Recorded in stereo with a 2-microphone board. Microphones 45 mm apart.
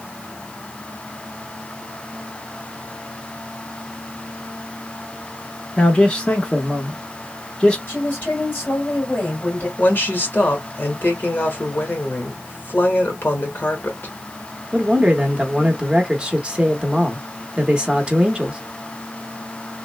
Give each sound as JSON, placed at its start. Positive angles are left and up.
{"t": 5.8, "sound": "a man speaking", "side_deg": 20, "distance_m": 0.8}
{"t": 7.9, "sound": "a woman speaking", "side_deg": 45, "distance_m": 2.0}
{"t": 9.8, "sound": "a woman speaking", "side_deg": 50, "distance_m": 1.1}
{"t": 14.7, "sound": "a man speaking", "side_deg": -20, "distance_m": 0.8}